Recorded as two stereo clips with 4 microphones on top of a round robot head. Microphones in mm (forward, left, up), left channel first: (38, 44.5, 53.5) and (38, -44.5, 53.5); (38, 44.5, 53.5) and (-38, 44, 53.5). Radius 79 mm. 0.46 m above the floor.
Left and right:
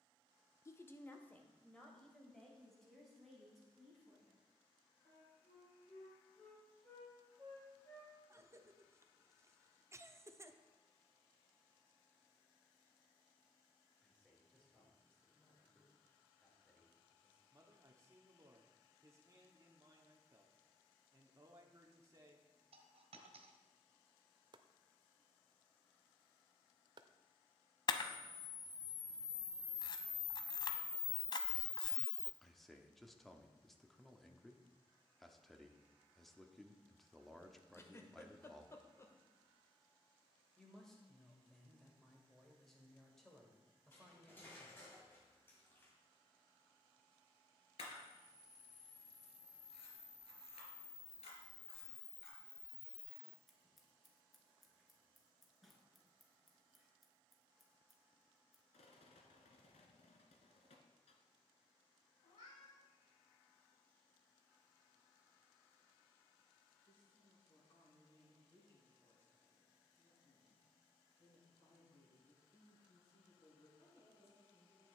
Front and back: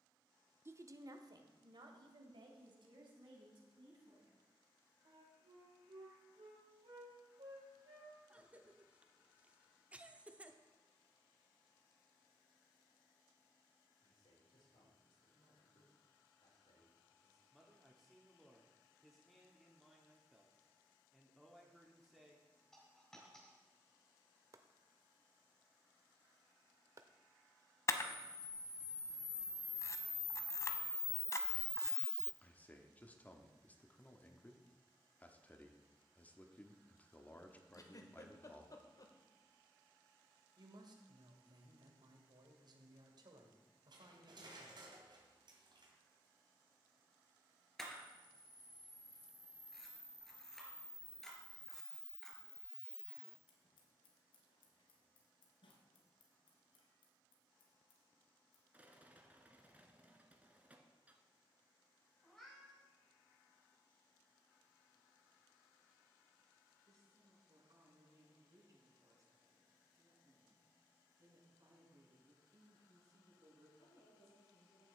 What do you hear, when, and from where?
0.7 s a woman speaking: 135° left, 0.9 m; by 4.4 s straight behind, 4.5 m
5.0 s a flute: 165° left, 4 m
8.3 s a cough: 120° right, 0.9 m
14.0 s a man speaking: 15° left, 6.5 m
17.5 s a man speaking: 95° right, 1.1 m
22.7 s a dropped coin: 85° right, 1.8 m
24.5 s chopping: 130° right, 0.5 m
27.9 s a camera shutter: 50° left, 0.9 m
32.4 s a man speaking: 5° left, 1.1 m
37.7 s a giggle: 35° left, 1.5 m
40.6 s a man speaking: 175° left, 2 m
43.9 s cutlery clinking: 160° left, 2 m
47.8 s a camera shutter: 85° left, 3 m
53.5 s scissors: straight ahead, 2.5 m
58.7 s a rattle: 110° left, 1.6 m
62.2 s a cat meowing: 80° left, 5.5 m
66.9 s a woman speaking: 140° left, 6.5 m
73.8 s a woman speaking: 35° left, 6.5 m